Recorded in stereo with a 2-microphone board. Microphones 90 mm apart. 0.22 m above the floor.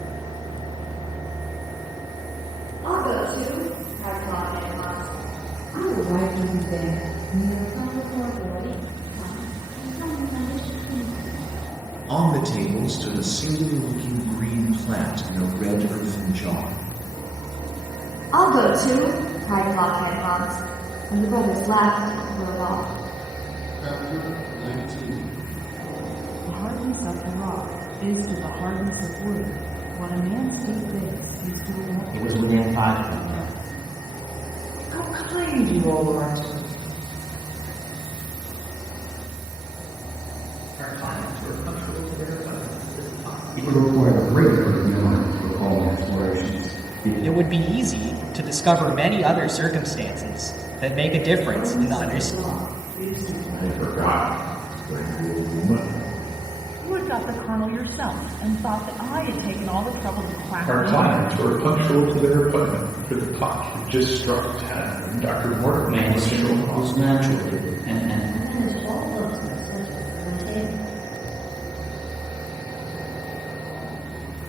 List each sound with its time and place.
2.8 s a woman speaking: 75° left (ahead or behind), 5.5 m
5.7 s a woman speaking: 45° left (ahead or behind), 5.5 m
7.7 s a woman speaking: 40° left (ahead or behind), 4.5 m
12.1 s a man speaking: 5° left (ahead or behind), 2.5 m
18.3 s a woman speaking: 50° left (ahead or behind), 1.6 m
23.8 s a man speaking: centre (ahead or behind), 4 m
26.5 s a woman speaking: 20° right (ahead or behind), 1.6 m
32.1 s a man speaking: 45° right (ahead or behind), 2.5 m
34.9 s a woman speaking: 50° left (ahead or behind), 3 m
40.8 s a man speaking: 15° left (ahead or behind), 5.5 m
43.6 s a man speaking: 35° left (ahead or behind), 2.5 m
47.2 s a man speaking: 5° right (ahead or behind), 1.1 m
51.4 s a woman speaking: 15° left (ahead or behind), 3 m
53.5 s a man speaking: 55° left (ahead or behind), 5.5 m
56.8 s a woman speaking: 20° right (ahead or behind), 1.0 m
60.7 s a man speaking: 20° left (ahead or behind), 4 m
65.9 s a man speaking: centre (ahead or behind), 5.5 m
68.3 s a woman speaking: 60° left (ahead or behind), 4.5 m